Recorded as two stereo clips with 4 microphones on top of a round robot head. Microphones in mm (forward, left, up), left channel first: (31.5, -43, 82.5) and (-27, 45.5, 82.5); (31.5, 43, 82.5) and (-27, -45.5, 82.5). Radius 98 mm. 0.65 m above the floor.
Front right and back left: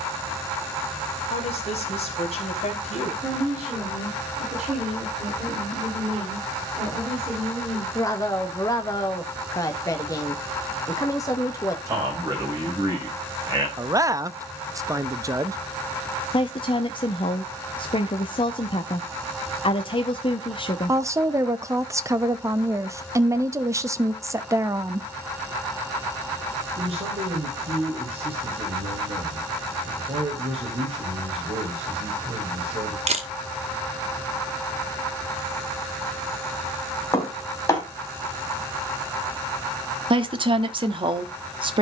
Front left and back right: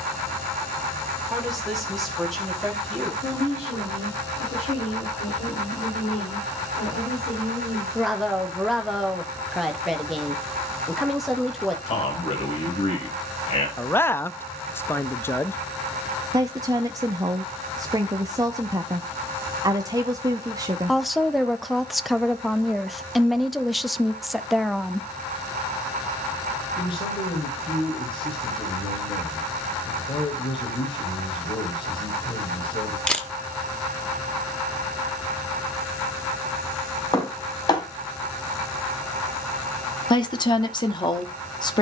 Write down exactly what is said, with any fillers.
How does this misfortune affect you? My knees showed me that the treaty of Great Britain would remain, and every city in the Union. Bravo, bravo, cried Fred again, and coming suddenly toward Tom readily agreed. And a raft? Exclaimed the judge. Place the turnips in whole, sprinkle with salt and pepper, add a tablespoonful of sugar. Also there were cloths covered upon the earth, and many delicious meats set thereon. There was something in the cool insistence of the young man, a quiet resolution in his voice as he turned and said, place the turnips in whole, sprinkle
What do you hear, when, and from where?
1.3 s a woman speaking: 35° right, 3 m
3.2 s a woman speaking: 45° left, 6.5 m
8.0 s a woman speaking: 35° right, 1.2 m
11.9 s a man speaking: 65° left, 5 m
13.8 s a man speaking: 105° left, 0.5 m
16.3 s a woman speaking: 75° right, 0.8 m
20.9 s a woman speaking: 150° left, 0.8 m
26.8 s a man speaking: 95° left, 4 m
33.1 s a camera shutter: 135° left, 1.6 m
37.1 s dishes clattering: 5° left, 3.5 m
40.1 s a woman speaking: 95° left, 1.2 m